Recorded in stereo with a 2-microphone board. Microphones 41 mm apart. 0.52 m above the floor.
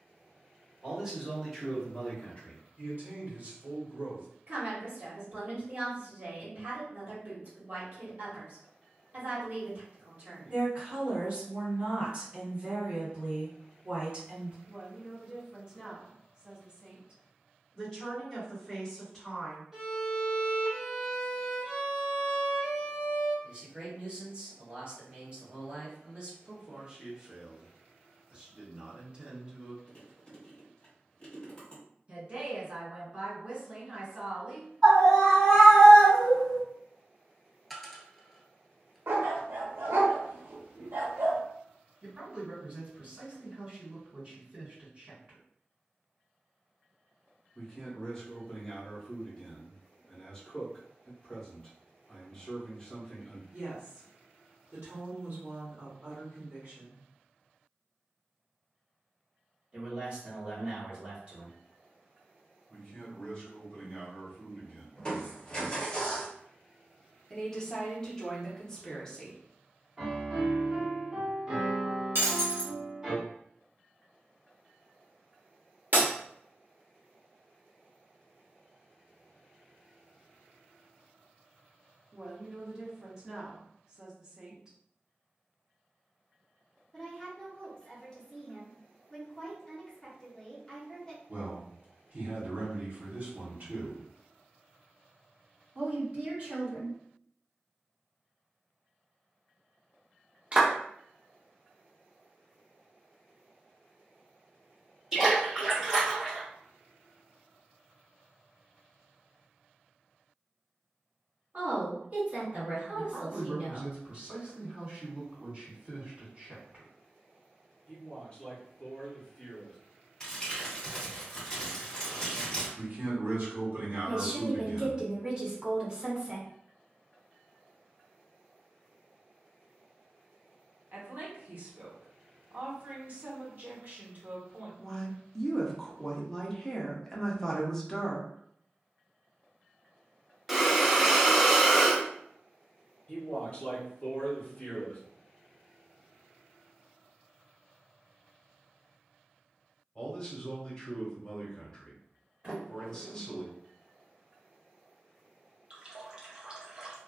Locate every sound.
0.8 s a man speaking: 25° right (ahead or behind), 0.9 m; by 2.6 s 40° left (ahead or behind), 1.1 m
2.8 s a man speaking: 45° right (ahead or behind), 1.2 m
4.5 s a woman speaking: 50° right (ahead or behind), 1.3 m
10.5 s a woman speaking: 30° right (ahead or behind), 1.8 m
14.7 s a woman speaking: 25° right (ahead or behind), 1.1 m
17.7 s a woman speaking: 15° left (ahead or behind), 1.7 m
19.7 s a violin: 10° right (ahead or behind), 1.1 m
23.4 s a man speaking: 30° right (ahead or behind), 1.6 m
26.4 s a man speaking: 25° right (ahead or behind), 0.8 m
29.9 s chewing: 30° left (ahead or behind), 1.7 m
32.1 s a woman speaking: 30° right (ahead or behind), 1.8 m
34.8 s a scream: 15° left (ahead or behind), 1.4 m
37.7 s a dropped coin: 5° left (ahead or behind), 0.7 m
39.1 s a dog barking: 70° right (ahead or behind), 0.6 m
42.0 s a man speaking: 30° right (ahead or behind), 1.8 m
47.5 s a man speaking: 20° left (ahead or behind), 0.9 m
53.5 s a woman speaking: 50° right (ahead or behind), 1.2 m
59.7 s a man speaking: 30° right (ahead or behind), 1.2 m
62.7 s a man speaking: 20° left (ahead or behind), 1.3 m
65.0 s crushing: 25° left (ahead or behind), 1.3 m
67.3 s a woman speaking: 20° left (ahead or behind), 0.9 m
70.0 s a piano: 20° right (ahead or behind), 0.8 m
72.2 s breaking glass: 70° right (ahead or behind), 0.7 m
75.9 s breaking glass: 60° right (ahead or behind), 0.7 m
82.1 s a woman speaking: 15° right (ahead or behind), 0.7 m
86.9 s a woman speaking: 20° left (ahead or behind), 1.1 m
91.3 s a man speaking: 50° right (ahead or behind), 1.4 m
95.8 s a woman speaking: 40° right (ahead or behind), 1.7 m
100.5 s a clap: 30° right (ahead or behind), 0.7 m
105.1 s a splash: 10° right (ahead or behind), 1.3 m
111.5 s a woman speaking: 35° right (ahead or behind), 1.7 m
113.0 s a man speaking: 25° right (ahead or behind), 1.9 m
117.9 s a man speaking: 30° left (ahead or behind), 0.8 m
120.2 s crumpling: 20° left (ahead or behind), 1.4 m
122.8 s a man speaking: 50° right (ahead or behind), 1.1 m
124.1 s a woman speaking: 15° right (ahead or behind), 1.6 m
130.9 s a woman speaking: 50° right (ahead or behind), 1.1 m
134.8 s a woman speaking: 15° left (ahead or behind), 0.6 m
140.5 s breathing: 5° right (ahead or behind), 0.5 m
143.1 s a man speaking: 40° left (ahead or behind), 0.9 m
149.9 s a man speaking: 15° left (ahead or behind), 1.1 m
152.4 s a sliding door: 25° right (ahead or behind), 1.8 m
155.7 s a running tap: 20° right (ahead or behind), 0.7 m